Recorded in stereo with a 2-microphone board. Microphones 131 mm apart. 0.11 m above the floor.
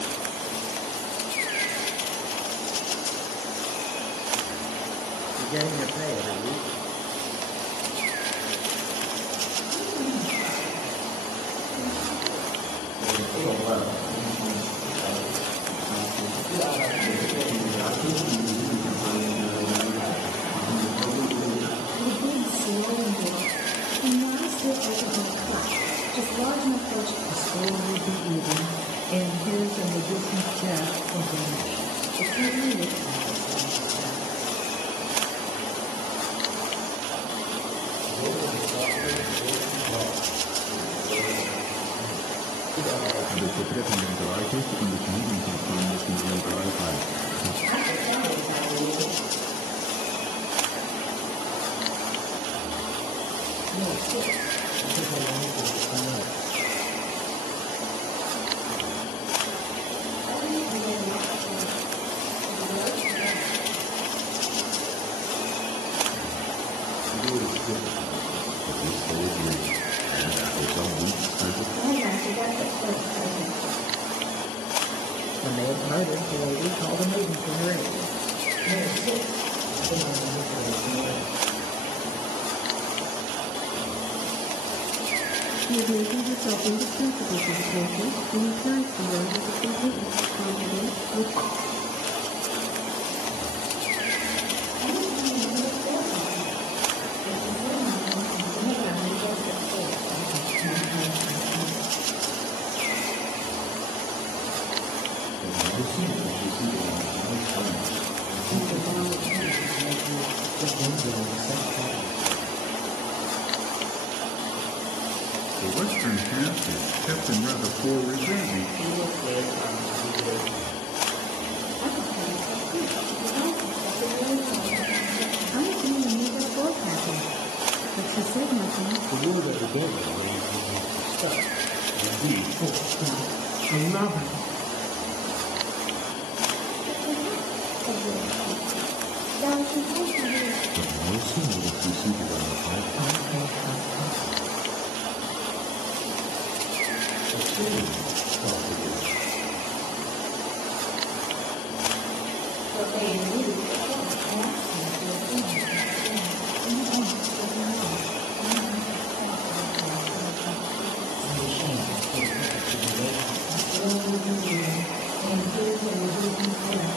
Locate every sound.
5.4 s a man speaking: 10° left (ahead or behind), 1.5 m
9.7 s a woman speaking: 40° right (ahead or behind), 4.5 m
13.0 s a man speaking: 35° right (ahead or behind), 7 m
16.5 s a man speaking: centre (ahead or behind), 7 m
21.9 s a woman speaking: 45° right (ahead or behind), 2 m
27.3 s a woman speaking: 5° right (ahead or behind), 2.5 m
32.2 s a woman speaking: 20° left (ahead or behind), 1.9 m
38.1 s a man speaking: 80° right, 8.5 m
42.8 s a man speaking: 10° left (ahead or behind), 1.2 m
47.7 s a woman speaking: 75° right (ahead or behind), 7 m
53.7 s a man speaking: 35° left (ahead or behind), 1.7 m
60.2 s a woman speaking: 60° right (ahead or behind), 4.5 m
67.1 s a man speaking: 10° right (ahead or behind), 2.5 m
68.7 s a man speaking: 35° right (ahead or behind), 1.8 m
71.8 s a woman speaking: 35° right (ahead or behind), 5 m
75.4 s a man speaking: 25° left (ahead or behind), 1.4 m
78.7 s a man speaking: 75° right (ahead or behind), 4.5 m
85.6 s a woman speaking: 15° left (ahead or behind), 1.3 m
91.4 s a piano: 45° left (ahead or behind), 2.0 m
94.8 s a woman speaking: 55° right (ahead or behind), 5.5 m
98.5 s a woman speaking: 45° left (ahead or behind), 1.8 m
100.6 s a woman speaking: 40° right (ahead or behind), 9 m
105.4 s a man speaking: 50° right (ahead or behind), 9.5 m
108.5 s a woman speaking: 40° right (ahead or behind), 1.8 m
110.6 s a man speaking: 20° right (ahead or behind), 2.0 m
115.6 s a man speaking: 20° left (ahead or behind), 1.6 m
118.8 s a woman speaking: 60° right (ahead or behind), 3 m
121.8 s a woman speaking: 60° right (ahead or behind), 3 m
125.5 s a woman speaking: 25° right (ahead or behind), 1.4 m
129.1 s a man speaking: 45° right (ahead or behind), 1.6 m
132.6 s a woman speaking: 5° right (ahead or behind), 1.7 m
136.9 s a woman speaking: 15° right (ahead or behind), 2.5 m
140.8 s a man speaking: 40° right (ahead or behind), 1.3 m
142.9 s a woman speaking: 30° right (ahead or behind), 9.5 m
147.3 s a man speaking: 40° right (ahead or behind), 4 m
152.7 s a woman speaking: 15° right (ahead or behind), 4.5 m
154.3 s a woman speaking: 80° right, 8.5 m
161.2 s a man speaking: 65° right (ahead or behind), 4 m
163.5 s a woman speaking: 70° right (ahead or behind), 5.5 m